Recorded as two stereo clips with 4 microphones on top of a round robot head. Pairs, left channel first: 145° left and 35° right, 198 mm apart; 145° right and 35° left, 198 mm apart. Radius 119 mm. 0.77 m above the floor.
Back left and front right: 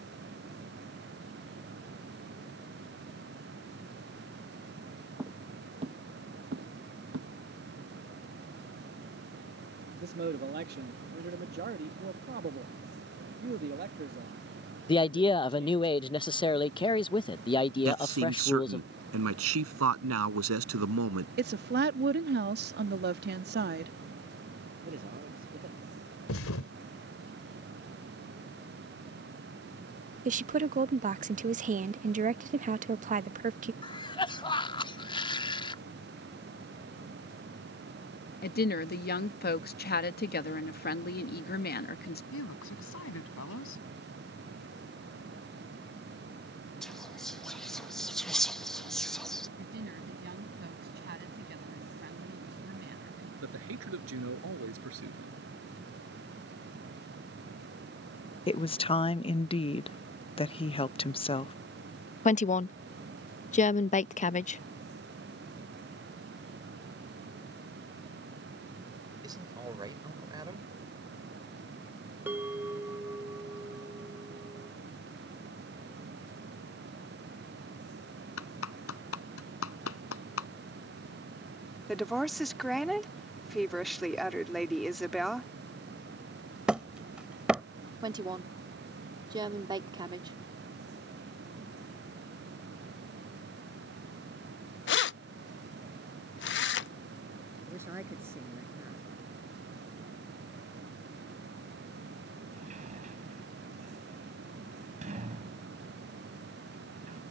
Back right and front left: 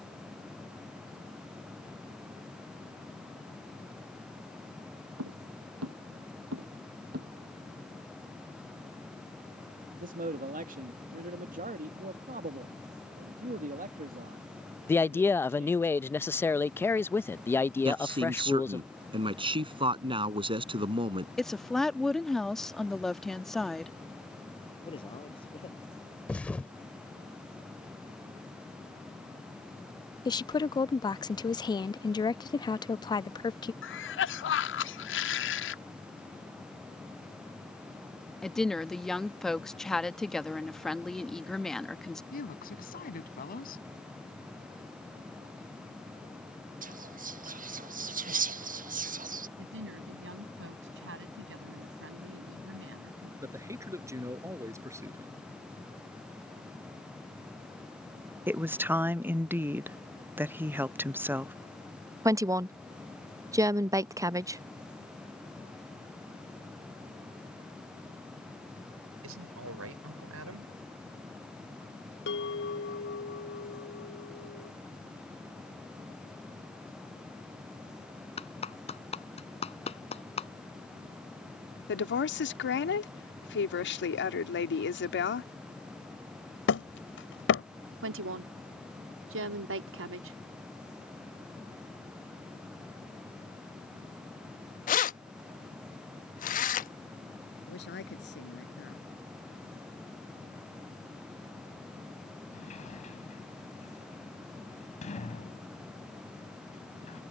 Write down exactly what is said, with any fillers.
This mode of election rendered a majority more probable. Fewer the electors are. The idea of a new age necessarily carries with it the idea that of fresh rules of... And my chief thought now was as to the moment. It's a flat wooden house on the left-hand side. It is odd. If she put a golden box into his hand and directed him how to apply the perfume... At dinner, the young folks chatted together in a friendly and eager manner. He looks excited, fellas. At dinner, the young folks chatted together in a friendly and eager manner. But the hatred of Juno always pursued me. It was time, indeed, that he helped himself. twenty-one. German baked cabbage. The divorce is granted? Feverishly uttered Lady Isabel. twenty-one. German baked cabbage. Wish I could sing like her.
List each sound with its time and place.
5.2 s footsteps: 45° left; by 7.3 s 10° right
10.0 s a man speaking: 10° right
14.9 s a man speaking: 155° left
17.9 s a man speaking: 35° right
21.4 s a woman speaking: 60° right
24.9 s a man speaking: 80° right
26.3 s a thud: 130° left
30.2 s a woman speaking: 80° right
33.8 s a cough: 150° right
38.4 s a woman speaking: 125° left
42.3 s a woman speaking: 165° left
46.8 s whispering: 60° left
49.6 s a woman speaking: 5° left
53.4 s a man speaking: 45° right
58.5 s a woman speaking: 105° left
62.2 s a woman speaking: 105° left
69.2 s a man speaking: 35° left
72.3 s a bell: 115° right
78.4 s a clap: 150° left
81.9 s a woman speaking: 125° right
86.7 s hammering: 120° right
88.0 s a woman speaking: 35° left
94.9 s keys jangling: 165° left
97.7 s a woman speaking: 110° right
102.5 s a sliding door: 90° right